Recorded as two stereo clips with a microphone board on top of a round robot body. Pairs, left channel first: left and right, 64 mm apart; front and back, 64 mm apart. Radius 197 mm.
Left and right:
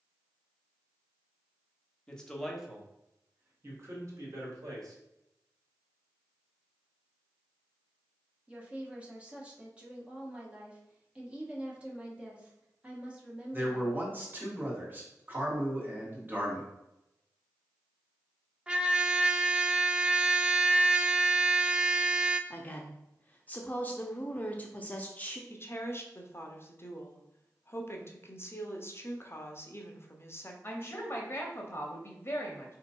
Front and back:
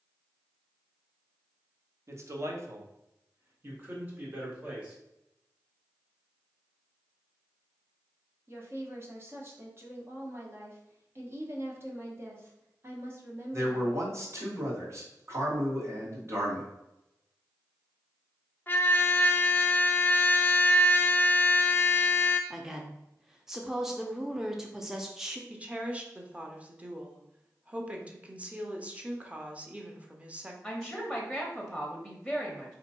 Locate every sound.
2.1 s a man speaking: 160° left, 1.1 m; by 5.0 s 115° right, 2 m
8.5 s a woman speaking: 155° right, 1.4 m
13.5 s a man speaking: 145° right, 1.9 m
18.7 s a trumpet: 25° right, 0.7 m
22.5 s a woman speaking: 105° left, 0.8 m
25.5 s a woman speaking: 120° left, 1.0 m
30.6 s a woman speaking: 80° left, 1.1 m